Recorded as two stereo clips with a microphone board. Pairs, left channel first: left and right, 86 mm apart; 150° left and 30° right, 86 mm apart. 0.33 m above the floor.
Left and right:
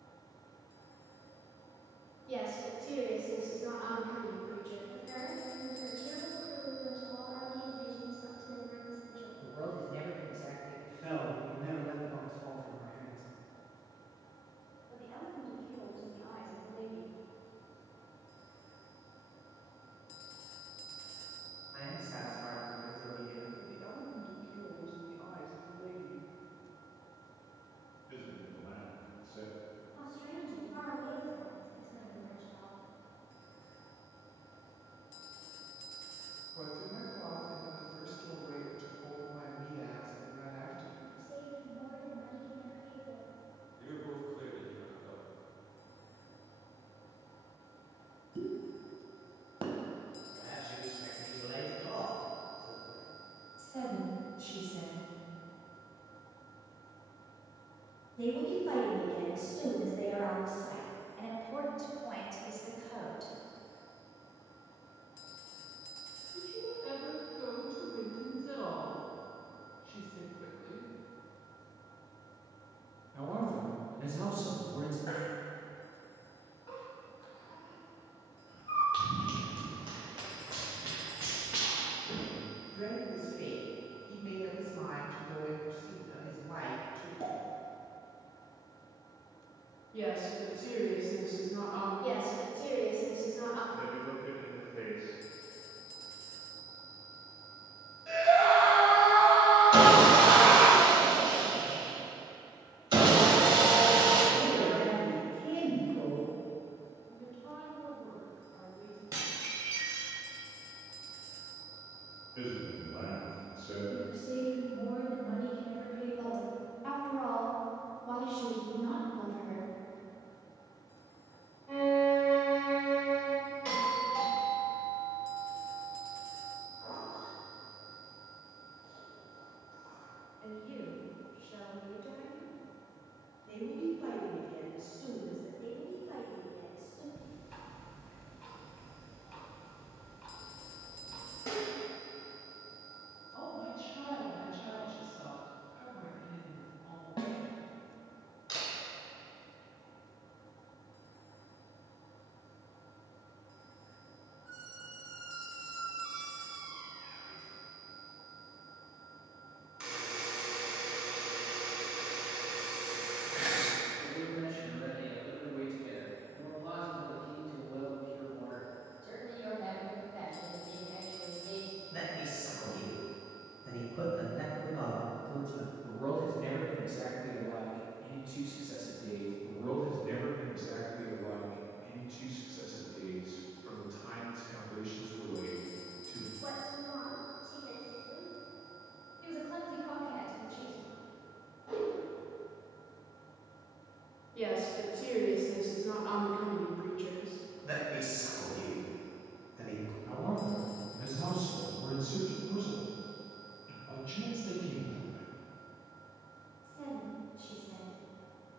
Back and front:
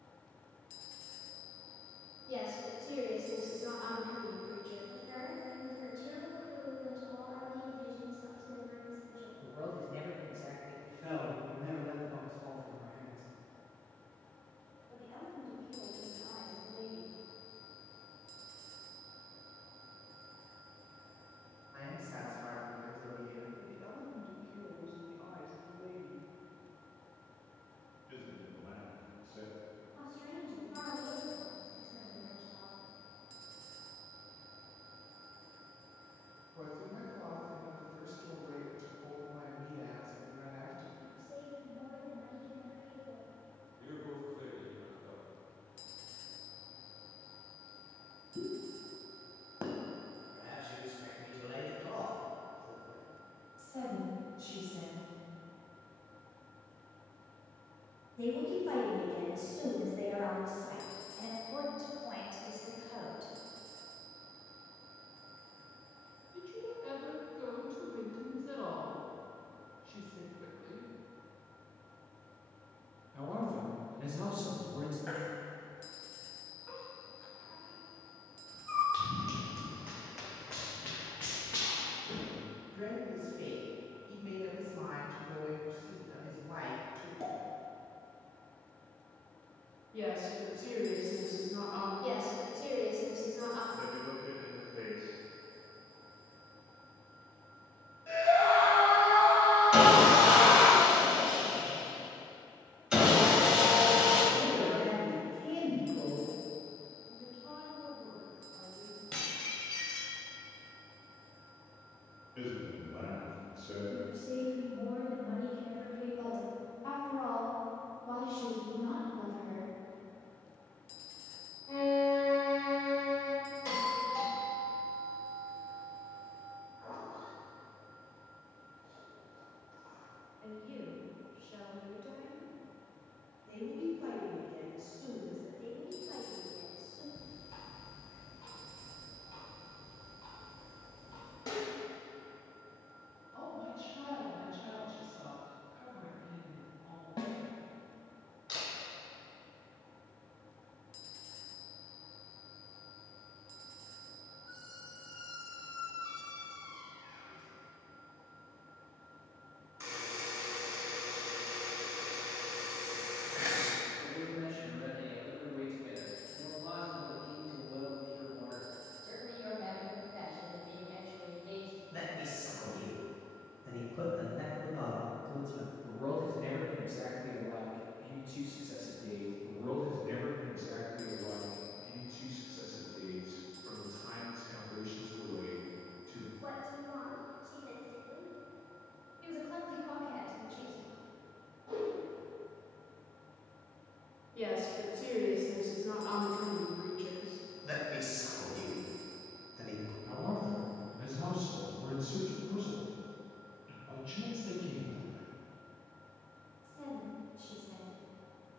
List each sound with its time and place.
2.3 s a woman speaking: 5° left, 1.7 m; by 4.8 s 135° right, 1.6 m
4.9 s a woman speaking: 5° right, 1.8 m
9.4 s a man speaking: 70° right, 1.7 m
10.8 s a man speaking: 15° right, 1.7 m
14.9 s a woman speaking: 160° left, 2.0 m
21.7 s a man speaking: 30° right, 1.2 m
23.6 s a woman speaking: 130° left, 0.8 m
28.1 s a man speaking: 70° left, 2.0 m
29.9 s a woman speaking: 80° left, 2.0 m
36.5 s a woman speaking: 10° right, 1.3 m
41.0 s a woman speaking: 145° right, 1.4 m
43.8 s a man speaking: 10° right, 1.8 m
48.4 s a pop: 90° right, 0.5 m
50.3 s a man speaking: 80° right, 1.5 m
53.6 s a woman speaking: 140° left, 1.9 m
58.2 s a woman speaking: 110° left, 1.6 m
61.2 s a woman speaking: 10° left, 0.8 m
66.3 s a woman speaking: 105° left, 0.9 m
73.1 s a man speaking: 85° right, 0.9 m
75.1 s a baby crying: 70° left, 0.7 m
78.9 s running footsteps: 65° right, 1.1 m; by 82.3 s 160° right, 1.9 m
82.7 s a woman speaking: 30° left, 2.0 m
87.2 s a pop: 60° left, 1.3 m
89.9 s a woman speaking: 40° left, 1.5 m
92.0 s a woman speaking: 45° left, 1.0 m
93.7 s a man speaking: 20° left, 1.2 m
98.1 s a scream: 175° right, 1.0 m
99.7 s sawing: 110° right, 0.7 m
104.3 s a woman speaking: 135° right, 1.2 m
107.1 s a woman speaking: 35° left, 1.0 m
109.1 s dishes clattering: 135° right, 0.9 m
112.3 s a man speaking: 105° right, 1.6 m
113.9 s a woman speaking: 90° left, 1.3 m
116.2 s a woman speaking: straight behind, 1.8 m
121.7 s a violin: 155° left, 1.4 m
123.7 s a doorbell: 155° left, 1.5 m
126.8 s a zipper: 75° left, 1.0 m
130.4 s a woman speaking: 115° left, 0.9 m
133.5 s a woman speaking: 30° right, 1.3 m
135.6 s a woman speaking: 125° right, 1.3 m
137.2 s ticking: 170° left, 0.8 m
141.5 s a snare drum: 135° left, 1.1 m
143.3 s a woman speaking: 130° left, 2.0 m
147.2 s a snare drum: 120° left, 0.6 m
148.5 s a camera shutter: 125° left, 1.4 m
154.4 s a squeak: 10° right, 1.3 m
159.8 s a buzzer: 20° right, 0.7 m
164.0 s a man speaking: 60° right, 1.3 m
169.0 s a woman speaking: 150° right, 1.9 m
171.9 s a man speaking: 145° left, 1.1 m
175.8 s a man speaking: 160° right, 1.7 m
179.4 s a man speaking: 15° right, 1.7 m
186.4 s a woman speaking: 45° right, 1.4 m
189.2 s a woman speaking: 85° left, 1.4 m
191.7 s a whoosh: 15° right, 1.1 m
194.3 s a woman speaking: 135° left, 0.8 m
197.6 s a man speaking: 120° right, 1.0 m
200.0 s a man speaking: 35° left, 1.6 m
206.6 s a woman speaking: 120° left, 1.0 m